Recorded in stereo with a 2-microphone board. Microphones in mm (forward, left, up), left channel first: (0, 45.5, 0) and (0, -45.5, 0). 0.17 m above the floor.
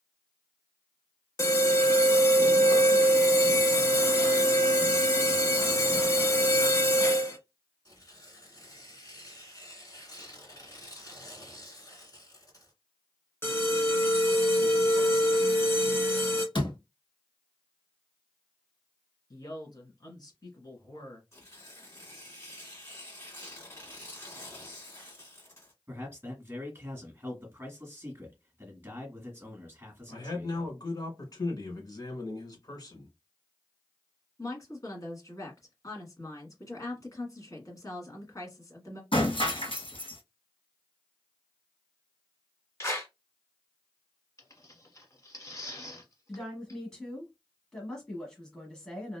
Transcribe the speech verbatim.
He yelled in unspeakable horror. Perhaps that very chasm held the priceless secret that had died with its owners half a century ago. I had now a good opportunity of examining his person. Mike's was one of those direct, honest minds which are apt to concentrate themselves on the crisis of the moment. To dine with me, too? That must be what she was going to say, and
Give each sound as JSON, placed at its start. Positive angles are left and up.
{"t": 1.4, "sound": "an alarm", "side_deg": 35, "distance_m": 0.9}
{"t": 7.8, "sound": "tearing paper", "side_deg": 45, "distance_m": 2.5}
{"t": 13.4, "sound": "an alarm", "side_deg": 25, "distance_m": 1.6}
{"t": 16.6, "sound": "a door slam", "side_deg": 60, "distance_m": 1.8}
{"t": 19.3, "sound": "a man speaking", "side_deg": 50, "distance_m": 1.7}
{"t": 21.3, "sound": "tearing paper", "side_deg": 30, "distance_m": 2.0}
{"t": 25.9, "sound": "a man speaking", "side_deg": -20, "distance_m": 1.6}
{"t": 30.1, "sound": "a man speaking", "side_deg": 45, "distance_m": 1.8}
{"t": 34.4, "sound": "a woman speaking", "side_deg": 40, "distance_m": 1.4}
{"t": 39.1, "sound": "breaking glass", "side_deg": 75, "distance_m": 1.6}
{"t": 42.8, "sound": "a clap", "side_deg": 30, "distance_m": 1.3}
{"t": 44.4, "sound": "tearing paper", "side_deg": 35, "distance_m": 1.3}
{"t": 46.3, "sound": "a woman speaking", "side_deg": 5, "distance_m": 1.0}